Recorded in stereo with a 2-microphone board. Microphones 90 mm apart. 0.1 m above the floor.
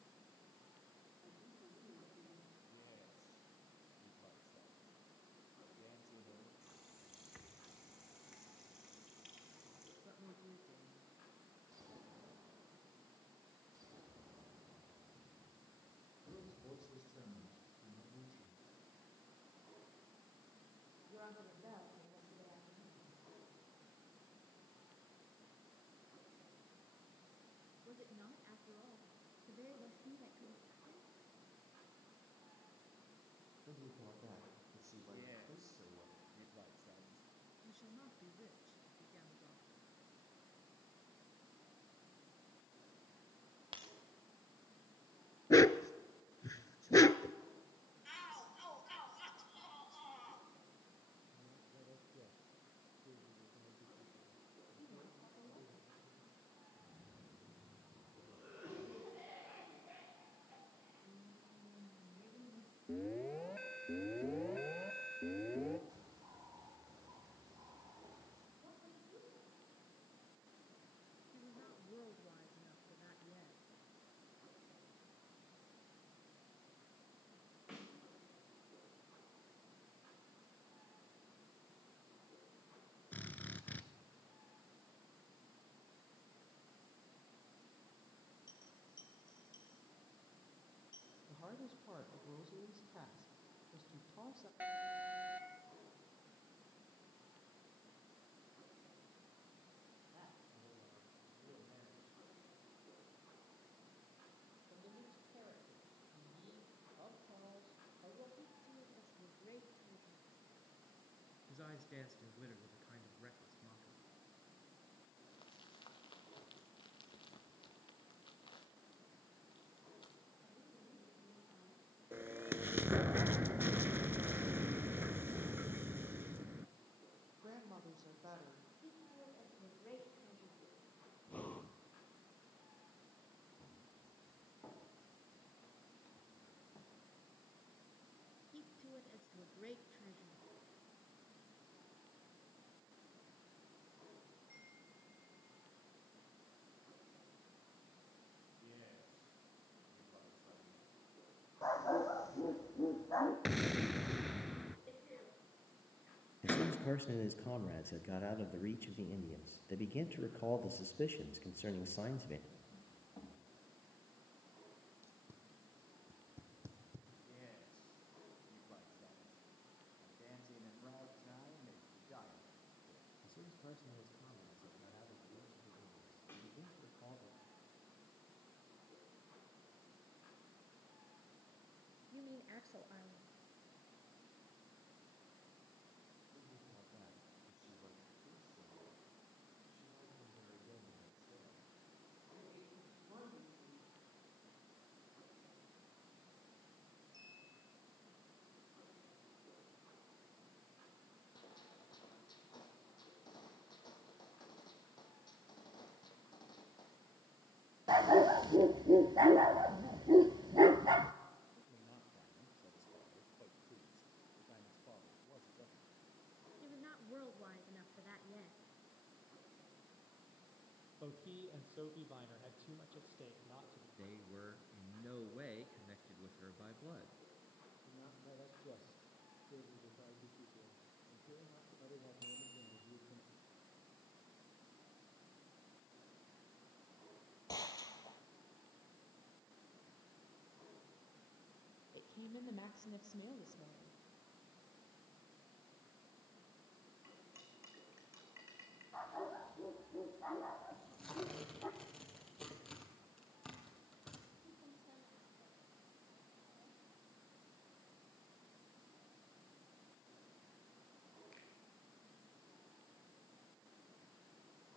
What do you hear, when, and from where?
1.2 s a woman speaking: 30° right (ahead or behind), 7.5 m
2.7 s a man speaking: 40° left (ahead or behind), 3 m
6.6 s a running tap: 10° right (ahead or behind), 4.5 m
10.1 s a woman speaking: 35° right (ahead or behind), 2.0 m
11.7 s an explosion: 40° right (ahead or behind), 4 m
16.2 s a man speaking: 10° right (ahead or behind), 5.5 m
21.1 s a woman speaking: 40° right (ahead or behind), 7 m
27.9 s a woman speaking: 25° right (ahead or behind), 1.6 m
33.7 s a man speaking: 35° right (ahead or behind), 4.5 m
35.1 s a man speaking: 40° right (ahead or behind), 1.6 m
37.6 s a woman speaking: 5° right (ahead or behind), 1.5 m
43.7 s breaking glass: 70° right (ahead or behind), 2 m
45.5 s a dog barking: 40° left (ahead or behind), 0.6 m
48.0 s a shout: centre (ahead or behind), 2.5 m
51.3 s a man speaking: 55° right (ahead or behind), 2 m
54.8 s a woman speaking: 70° left (ahead or behind), 6 m
56.8 s a cough: 15° right (ahead or behind), 9.5 m
62.9 s an alarm: 5° left (ahead or behind), 1.2 m
65.9 s a bird: 40° right (ahead or behind), 7 m
68.6 s a woman speaking: 70° right (ahead or behind), 9.5 m
71.3 s a woman speaking: 35° left (ahead or behind), 1.2 m
77.7 s a snare drum: 5° right (ahead or behind), 7.5 m
83.1 s a drill: 20° left (ahead or behind), 1.2 m
88.5 s a dropped coin: 55° left (ahead or behind), 3.5 m
91.3 s a woman speaking: 10° right (ahead or behind), 4 m
94.6 s an alarm: 20° right (ahead or behind), 1.0 m
100.1 s a man speaking: 55° right (ahead or behind), 8.5 m
104.7 s a man speaking: 70° right (ahead or behind), 4.5 m
108.4 s a woman speaking: 35° left (ahead or behind), 2 m
111.5 s a man speaking: 5° left (ahead or behind), 1.7 m
115.3 s crumpling: 65° left (ahead or behind), 2 m
120.4 s a woman speaking: 5° left (ahead or behind), 9.5 m
122.1 s an explosion: 25° right (ahead or behind), 0.5 m
127.4 s a woman speaking: 45° right (ahead or behind), 4 m
128.8 s a woman speaking: 15° left (ahead or behind), 6 m
131.3 s breathing: 15° left (ahead or behind), 1.2 m
133.5 s running footsteps: 10° left (ahead or behind), 6.5 m; by 136.9 s 35° left (ahead or behind), 6 m
138.5 s a woman speaking: 10° left (ahead or behind), 1.2 m
144.5 s a chime: 20° right (ahead or behind), 6 m
148.6 s a man speaking: 75° right (ahead or behind), 6.5 m
151.6 s a dog barking: 40° left (ahead or behind), 1.8 m
153.4 s an explosion: centre (ahead or behind), 0.7 m
154.9 s a door slam: 10° left (ahead or behind), 0.8 m
156.4 s a man speaking: 25° left (ahead or behind), 2 m
162.5 s a drawer: 50° left (ahead or behind), 7 m
165.0 s tape being pulled: 25° right (ahead or behind), 1.9 m
167.2 s a man speaking: 15° left (ahead or behind), 4 m
173.2 s a man speaking: 70° left (ahead or behind), 4 m
176.3 s a snare drum: 25° left (ahead or behind), 8.5 m
182.1 s a woman speaking: 40° right (ahead or behind), 1.6 m
186.3 s a man speaking: 50° right (ahead or behind), 6 m
192.3 s a woman speaking: 55° right (ahead or behind), 9.5 m
197.1 s a clink: 45° right (ahead or behind), 3.5 m
201.3 s a gunshot: 55° left (ahead or behind), 4 m
207.9 s a dog barking: 55° right (ahead or behind), 0.5 m
211.6 s a man speaking: 35° left (ahead or behind), 1.8 m
216.6 s a woman speaking: 20° right (ahead or behind), 1.1 m
221.0 s a man speaking: 20° right (ahead or behind), 3 m
224.0 s a man speaking: 15° right (ahead or behind), 1.1 m
227.8 s a man speaking: 60° left (ahead or behind), 3 m
232.2 s a bicycle bell: 55° right (ahead or behind), 2.5 m
237.5 s a gunshot: 45° left (ahead or behind), 1.3 m
241.9 s a woman speaking: 50° left (ahead or behind), 2 m
247.0 s cutlery clinking: 30° right (ahead or behind), 4 m
248.9 s a dog barking: 10° left (ahead or behind), 1.8 m
250.7 s tearing paper: 5° left (ahead or behind), 4 m
254.4 s a woman speaking: 50° right (ahead or behind), 5 m
261.3 s a finger snap: 10° left (ahead or behind), 4 m